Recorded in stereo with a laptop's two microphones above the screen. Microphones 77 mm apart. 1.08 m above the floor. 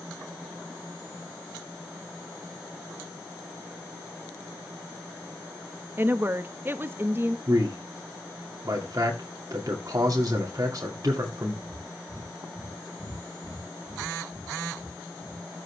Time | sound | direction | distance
6.0 | a woman speaking | 30° right (ahead or behind) | 1.3 m
7.5 | a man speaking | 50° right (ahead or behind) | 2 m
11.6 | breathing | 30° right (ahead or behind) | 4 m